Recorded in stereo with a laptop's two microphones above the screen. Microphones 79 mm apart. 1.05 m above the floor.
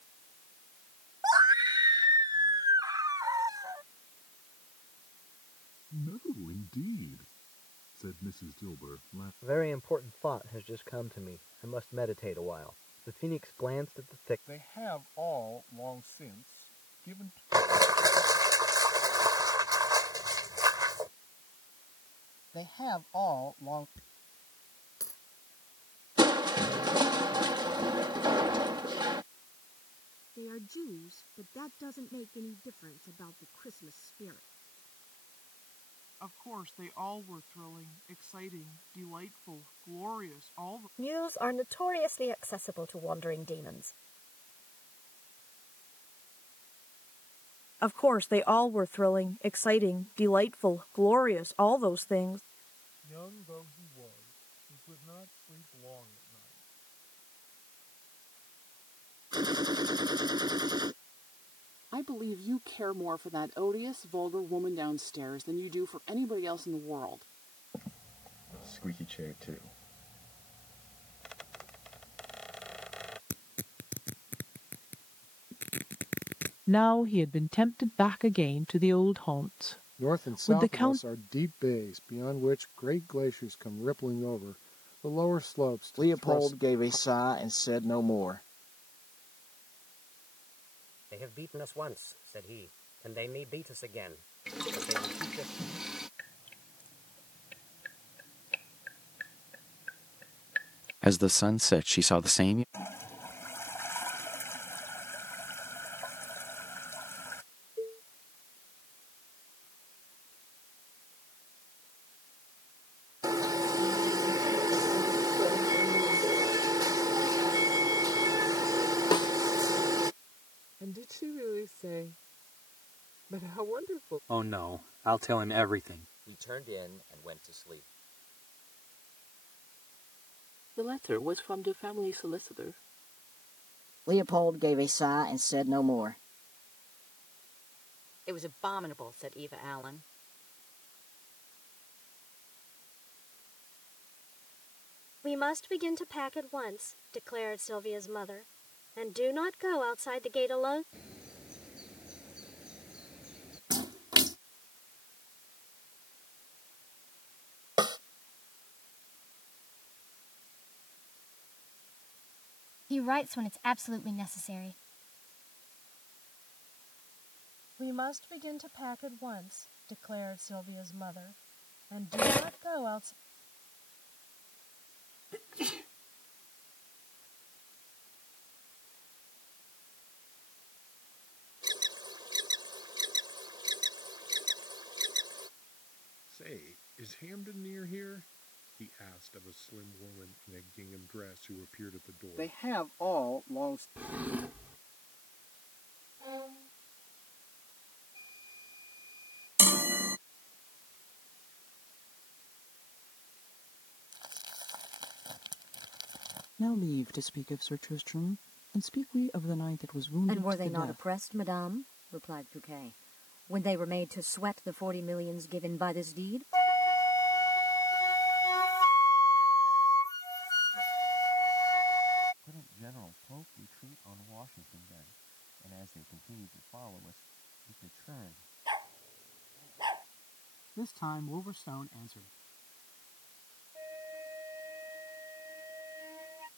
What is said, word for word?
No, indeed, said Missus Dilber, laughing. A very important thought has just come to me. I must meditate a while. The Phoenix glanced at the thick... They have all, long since, given... They have all, long... They are Jews, but that doesn't make any difference about the Christmas spirit. Of course, they all were thrilling, exciting, delightful, glorious, all the... Mules are notoriously accessible to wandering demons. Of course, they all were thrilling, exciting, delightful, glorious, all those things. Young though he was, he could not sleep long at night. I believe you care more for that odious, vulgar woman downstairs than you do for anybody else in the world. Squeaky chair, too. Now he had been tempted back again to the old haunts. North and south of us are deep bays, beyond which great glaciers come rippling over the lower slopes. Leopold gave a sigh and said no more. They have beaten us once, said he, and they may beat us again. But they will teach us... As the sun set, she saw the same... Did she really say? But how wonderful. Oh no, I'll tell him everything. He turned in and went to sleep. The letter was from the family solicitor. Leopold gave a sigh and said no more. It was abominable, said Eva Allen. We must begin to pack at once, declared Sylvia's mother. And do not go outside the gate alone. He writes when it's absolutely necessary. We must begin to pack at once, declared Sylvia's mother. And do not go outside. Say, is Hamden near here? He asked of a slim woman in a gingham dress who appeared at the door. They have all long... Now leave to speak of Sir Tristram, and speak we of the knight that was wounded. And were they not death. Oppressed, madame? Replied Fouquet, when they were made to sweat the forty millions given by this deed? Couldn't General Pope retreat on Washington then? And as they continued to follow us, we could turn. This time Wolverstone answered.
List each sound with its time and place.
1.2 s a scream: 60° right (ahead or behind); by 3.8 s 55° right (ahead or behind)
5.9 s a man speaking: 75° left (ahead or behind)
9.4 s a man speaking: 20° left (ahead or behind)
14.5 s a man speaking: 30° left (ahead or behind)
17.5 s crushing: 60° right (ahead or behind)
22.5 s a man speaking: 80° left
24.0 s a dropped coin: 50° left (ahead or behind)
26.2 s crushing: 80° right
30.4 s a woman speaking: 50° left (ahead or behind)
36.2 s a woman speaking: 15° right (ahead or behind)
41.0 s a woman speaking: 30° left (ahead or behind)
47.8 s a woman speaking: 30° left (ahead or behind)
53.0 s a man speaking: 25° left (ahead or behind)
59.3 s a gunshot: 75° right (ahead or behind)
61.9 s a woman speaking: 75° right (ahead or behind)
67.7 s a squeak: 10° left (ahead or behind)
73.3 s tearing paper: 25° left (ahead or behind)
76.7 s a woman speaking: 15° left (ahead or behind)
80.0 s a man speaking: 55° left (ahead or behind)
86.0 s a man speaking: 60° left (ahead or behind)
91.1 s a man speaking: 35° right (ahead or behind)
94.5 s boiling: 5° right (ahead or behind)
96.2 s dripping: 20° left (ahead or behind)
101.0 s a man speaking: 5° right (ahead or behind)
102.7 s a toilet flushing: 35° left (ahead or behind)
107.8 s a cowbell: 60° right (ahead or behind)
113.2 s an alarm: 60° right (ahead or behind)
119.1 s a snare drum: 75° left (ahead or behind)
120.8 s a woman speaking: 50° right (ahead or behind)
124.3 s a man speaking: 50° right (ahead or behind)
126.3 s a man speaking: 70° right (ahead or behind)
130.8 s a woman speaking: 25° right (ahead or behind)
134.1 s a man speaking: 65° right (ahead or behind)
138.3 s a woman speaking: 10° right (ahead or behind)
145.2 s a woman speaking: 10° left (ahead or behind)
150.9 s a bird: 10° right (ahead or behind)
153.7 s a splash: 75° right (ahead or behind)
157.8 s a snare drum: 85° right
162.9 s a woman speaking: 5° left (ahead or behind)
167.8 s a woman speaking: 70° right (ahead or behind)
172.1 s cutlery clinking: 25° left (ahead or behind)
175.3 s a sneeze: 15° right (ahead or behind)
181.6 s an alarm: 80° right
186.3 s a man speaking: 10° left (ahead or behind)
192.4 s a man speaking: 30° left (ahead or behind)
194.0 s a drawer: 20° right (ahead or behind)
196.2 s a violin: 65° right (ahead or behind)
198.2 s a flute: 60° right (ahead or behind)
199.6 s a chime: 30° right (ahead or behind)
204.1 s crumpling: 80° right
206.6 s a woman speaking: 60° left (ahead or behind)
210.3 s a woman speaking: 40° right (ahead or behind)
216.5 s a flute: 55° left (ahead or behind)
222.4 s a man speaking: 45° right (ahead or behind)
228.7 s a dog barking: 80° right
230.8 s a man speaking: 85° left
233.8 s a flute: 40° right (ahead or behind)